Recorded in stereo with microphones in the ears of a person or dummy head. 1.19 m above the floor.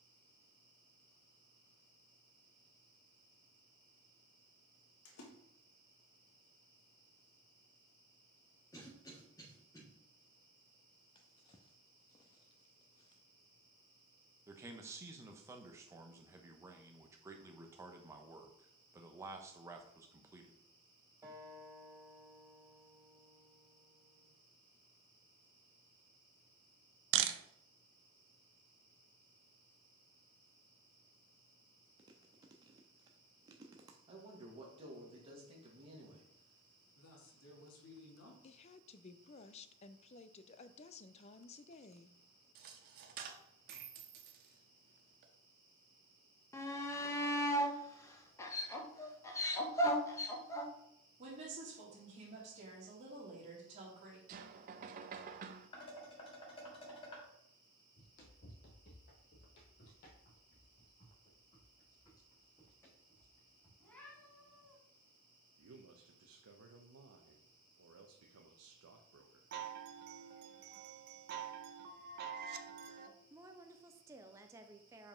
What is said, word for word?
There came a season of thunderstorms and heavy rain, which greatly retarded my work, but at last the raft was completed. I wonder what dove it does think of me anyway. Thus, there was really none. It had to be brushed and plated a dozen times a day. When Missus Fulton came upstairs a little later to tell Great... You must have discovered a lie, or else become a stockbroker. More wonderful still at every fair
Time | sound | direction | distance
5.0 | a splash | 75° left (ahead or behind) | 1.9 m
8.7 | a cough | 20° left (ahead or behind) | 2.5 m
11.2 | a drawer | 25° left (ahead or behind) | 0.7 m
14.5 | a man speaking | 15° right (ahead or behind) | 1.0 m
21.2 | a guitar | 15° right (ahead or behind) | 2 m
27.1 | a camera shutter | 70° right (ahead or behind) | 0.8 m
32.0 | chewing | 20° right (ahead or behind) | 0.7 m
34.1 | a man speaking | 30° right (ahead or behind) | 2 m
37.0 | a man speaking | 80° left | 2.0 m
38.4 | a woman speaking | 35° left (ahead or behind) | 0.5 m
42.5 | a dropped coin | 45° right (ahead or behind) | 0.8 m
46.5 | a shout | 15° left (ahead or behind) | 1.4 m
51.2 | a woman speaking | 40° right (ahead or behind) | 2.5 m
54.3 | knocking | 45° right (ahead or behind) | 0.6 m
55.7 | dishes clattering | 25° left (ahead or behind) | 3.5 m
58.0 | running footsteps | 50° left (ahead or behind) | 2 m
63.8 | a cat meowing | 5° left (ahead or behind) | 1.2 m
65.6 | a man speaking | 90° right | 0.9 m
69.5 | a chime | 55° right (ahead or behind) | 0.8 m
73.3 | a woman speaking | 15° right (ahead or behind) | 0.6 m